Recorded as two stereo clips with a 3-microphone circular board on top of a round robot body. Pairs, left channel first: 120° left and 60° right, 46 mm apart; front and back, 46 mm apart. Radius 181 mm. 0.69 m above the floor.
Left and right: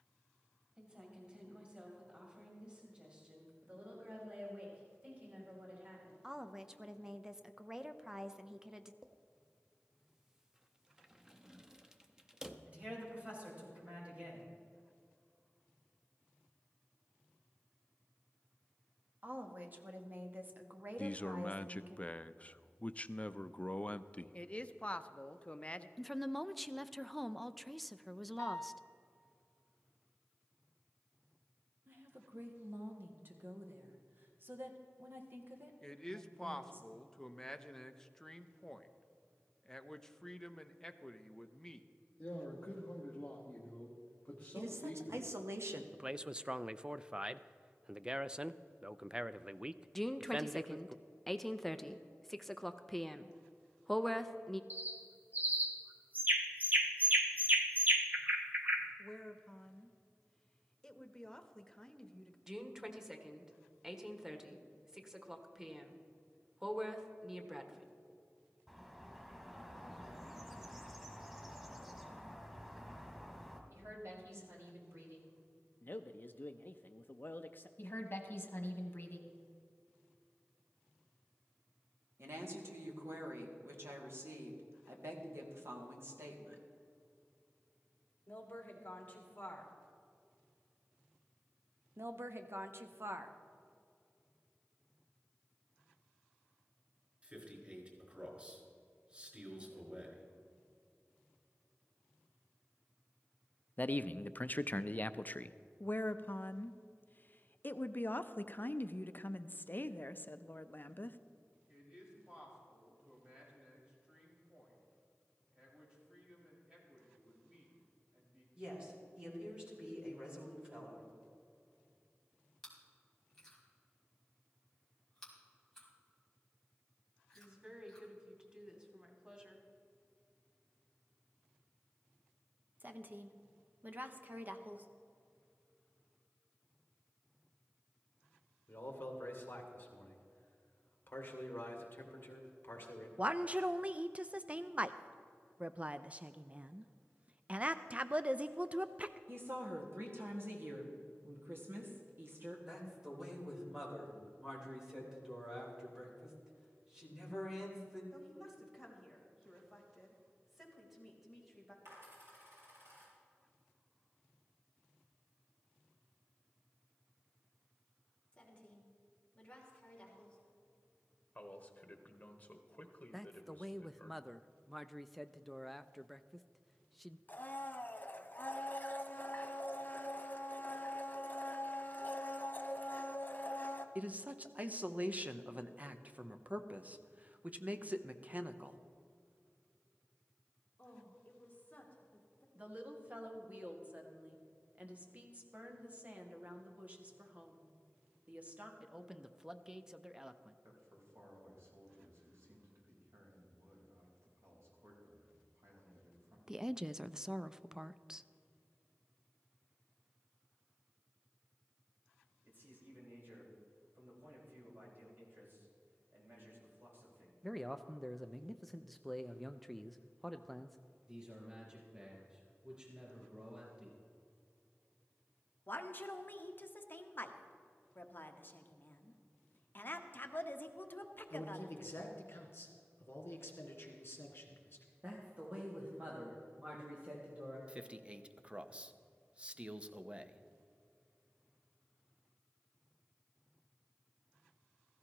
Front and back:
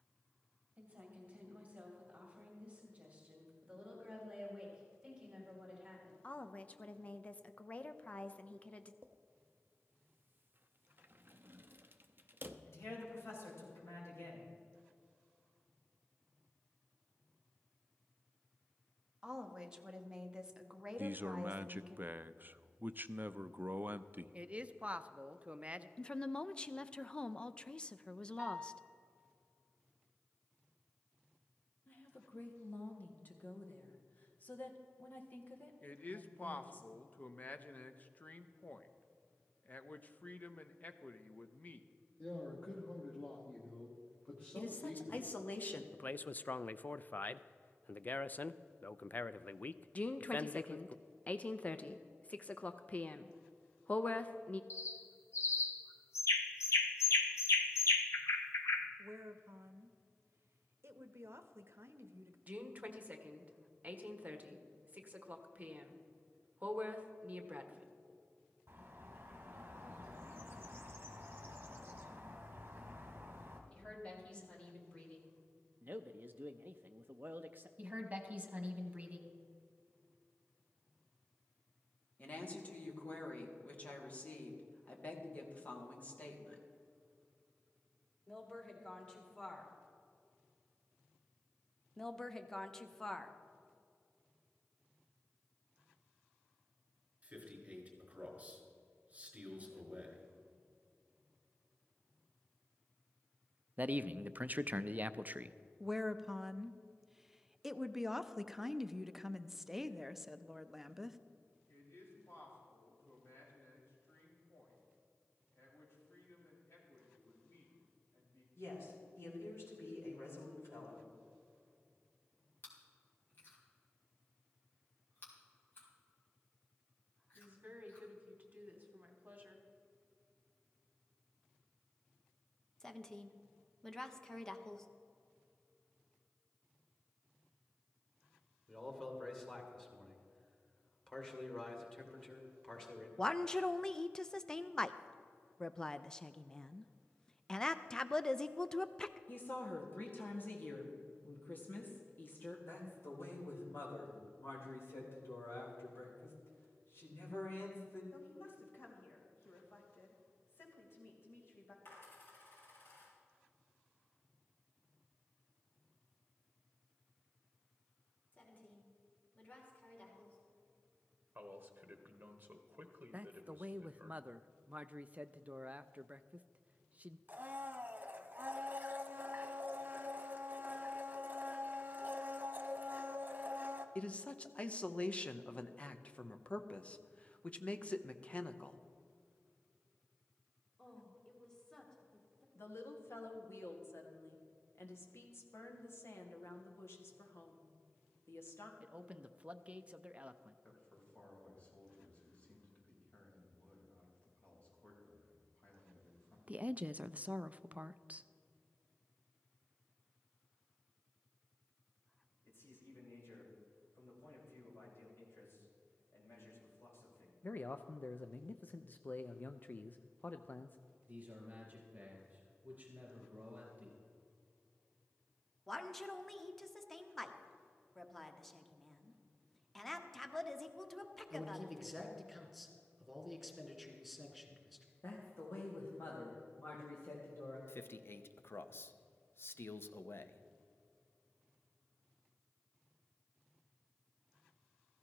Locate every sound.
0.8 s a woman speaking: 125° right, 2.5 m
3.6 s a woman speaking: 110° right, 3.5 m
6.2 s a woman speaking: 5° left, 0.8 m
9.0 s a drawer: 140° right, 0.7 m
12.7 s a man speaking: straight ahead, 4.5 m
19.2 s a woman speaking: 110° right, 1.3 m
21.0 s a man speaking: 165° left, 0.6 m
24.3 s a man speaking: 150° left, 0.7 m
26.0 s a woman speaking: 30° left, 0.6 m
28.4 s a piano: 110° left, 0.7 m
31.9 s a woman speaking: 40° right, 1.8 m
35.8 s a man speaking: 45° left, 0.9 m
42.2 s a man speaking: 55° left, 1.7 m
44.5 s a man speaking: 50° right, 1.2 m
45.9 s a man speaking: straight ahead, 0.5 m
50.0 s a woman speaking: 35° left, 0.6 m
54.7 s a bird: 10° right, 1.1 m
59.0 s a woman speaking: 165° right, 1.0 m
62.5 s a woman speaking: 135° right, 1.5 m
68.7 s a bird: 140° right, 1.6 m
73.7 s a woman speaking: 65° right, 3.5 m
75.8 s a man speaking: 145° left, 0.6 m
77.8 s a woman speaking: 125° left, 1.4 m
82.2 s a woman speaking: 55° right, 2.5 m
88.3 s a woman speaking: 65° left, 3 m
92.0 s a woman speaking: 80° right, 1.0 m
97.2 s a man speaking: 120° right, 4.5 m
103.8 s a man speaking: 150° left, 0.6 m
105.8 s a woman speaking: 100° left, 0.7 m
111.7 s a man speaking: 5° left, 4.5 m
118.5 s a woman speaking: straight ahead, 5.5 m
122.6 s chewing: 40° left, 3 m
127.3 s a woman speaking: 130° right, 2.5 m
132.8 s a woman speaking: 75° right, 1.2 m
138.7 s a man speaking: 75° left, 2.5 m
143.2 s a woman speaking: 60° right, 0.6 m
149.3 s a woman speaking: 40° right, 1.8 m
152.7 s a man speaking: 15° left, 3.5 m
158.1 s a woman speaking: 25° left, 3.5 m
161.8 s a dropped coin: 40° right, 5 m
168.3 s a woman speaking: 55° left, 2.5 m
171.3 s a man speaking: 160° left, 1.2 m
173.1 s a man speaking: 155° right, 0.5 m
177.3 s a blender: 150° left, 1.2 m
183.9 s a man speaking: 40° right, 1.0 m
190.8 s a woman speaking: 70° left, 2 m
192.6 s a woman speaking: 5° right, 1.9 m
198.8 s a man speaking: 130° right, 0.8 m
200.6 s a man speaking: 60° right, 4 m
206.5 s a woman speaking: 135° right, 0.5 m
212.4 s a man speaking: 25° right, 5 m
217.4 s a man speaking: 30° left, 0.6 m
221.1 s a man speaking: 125° right, 3.5 m
225.7 s a woman speaking: 85° left, 1.2 m
231.3 s a man speaking: 85° left, 2.5 m
235.0 s a man speaking: 10° right, 2.0 m
237.7 s a man speaking: straight ahead, 0.8 m